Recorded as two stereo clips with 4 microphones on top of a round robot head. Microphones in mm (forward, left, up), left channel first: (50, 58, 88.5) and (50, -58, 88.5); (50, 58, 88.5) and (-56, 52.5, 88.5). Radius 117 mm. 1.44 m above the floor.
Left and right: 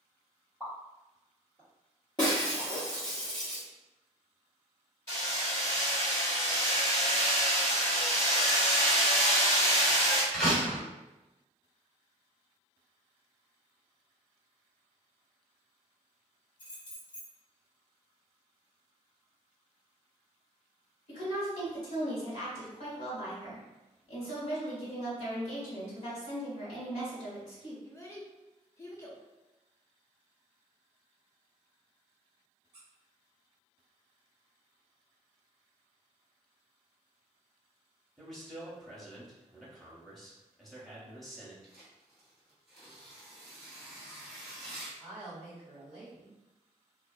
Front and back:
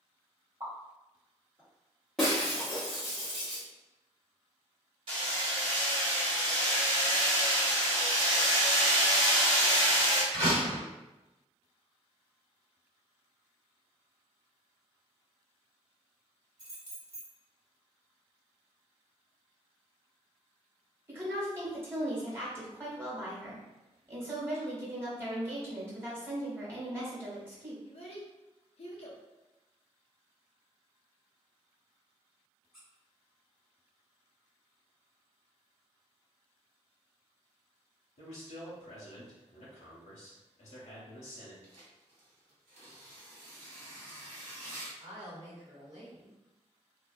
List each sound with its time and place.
0.6 s a pop: 175° left, 1.1 m
2.2 s breaking glass: 85° left, 0.5 m
5.1 s hammering: 160° left, 1.3 m
10.3 s a door slam: 175° left, 1.6 m
16.6 s keys jangling: 105° left, 1.4 m
21.1 s a woman speaking: 120° left, 1.3 m
27.8 s a child speaking: 25° left, 0.5 m
32.7 s a squeak: 85° right, 0.6 m
38.2 s a man speaking: straight ahead, 0.6 m
41.6 s tearing paper: 175° right, 1.6 m
45.0 s a woman speaking: 170° right, 1.5 m